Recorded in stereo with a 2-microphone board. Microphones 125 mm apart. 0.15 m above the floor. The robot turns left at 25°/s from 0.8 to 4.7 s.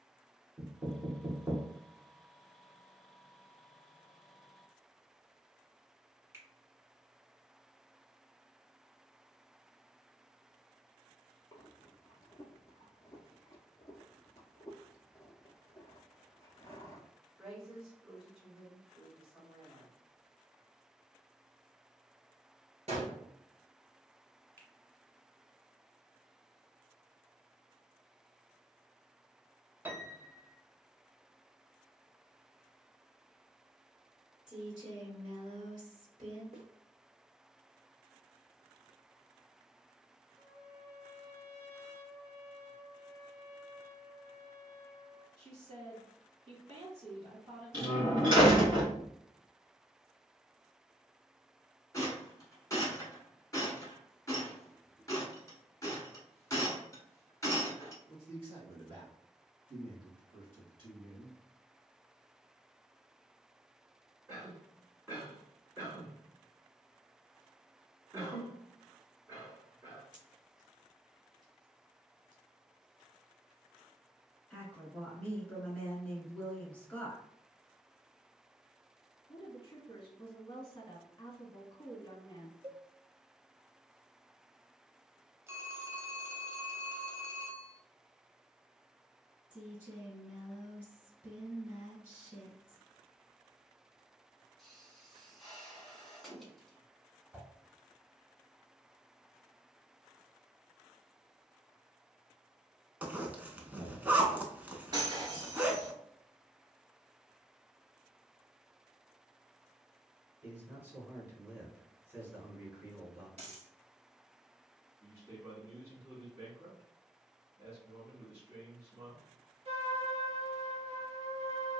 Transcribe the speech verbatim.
Praises floated to him through the summer air. D J Mellow Spin. She said, "You fancied, I thought I was..." What's the excitement about? Demanded the first of the two men. Ackler bought me from a man named William Scott. One of the troopers was a well-set-up, affable, cool young man. D J Mellow, spin that shit. It is not so hard to live, says the hungry Creole dog. Do you stay by the news until it is bankrupt? Asked Norman with a strange smile.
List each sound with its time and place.
0.6 s knocking: 5° right (ahead or behind), 1.2 m; by 1.8 s 20° right (ahead or behind), 1.2 m
6.3 s a finger snap: 20° right (ahead or behind), 1.2 m
11.5 s breathing: 30° left (ahead or behind), 0.6 m
17.4 s a woman speaking: 5° right (ahead or behind), 1.6 m
22.9 s a gunshot: 55° right (ahead or behind), 1.4 m
24.6 s a finger snap: 15° left (ahead or behind), 1.1 m
29.9 s a piano: 15° right (ahead or behind), 0.8 m
34.5 s a woman speaking: 35° right (ahead or behind), 1.4 m
36.5 s footsteps: 60° right (ahead or behind), 0.8 m
40.4 s a trumpet: 25° right (ahead or behind), 2.0 m
45.4 s a woman speaking: 45° right (ahead or behind), 1.9 m
47.7 s a door slam: 40° right (ahead or behind), 1.6 m
51.9 s a rattle: 25° left (ahead or behind), 0.8 m
58.1 s a man speaking: 40° right (ahead or behind), 2.0 m
64.3 s a cough: 25° right (ahead or behind), 1.4 m
70.1 s a pop: 35° right (ahead or behind), 1.8 m
74.5 s a woman speaking: 10° left (ahead or behind), 1.4 m
79.3 s a woman speaking: 25° left (ahead or behind), 1.7 m
82.6 s a cowbell: 45° right (ahead or behind), 0.5 m
85.5 s a phone ringing: 20° right (ahead or behind), 0.7 m
89.5 s a woman speaking: 10° right (ahead or behind), 1.5 m
94.6 s a pop: centre (ahead or behind), 0.9 m
97.3 s a whoosh: 15° right (ahead or behind), 0.9 m
103.0 s a zipper: 15° right (ahead or behind), 0.5 m
104.9 s breaking glass: 35° right (ahead or behind), 0.8 m
110.4 s a man speaking: 20° right (ahead or behind), 1.4 m
113.4 s a dropped coin: 65° right (ahead or behind), 1.3 m
115.0 s a man speaking: 20° right (ahead or behind), 1.3 m
119.7 s a trumpet: 55° right (ahead or behind), 1.4 m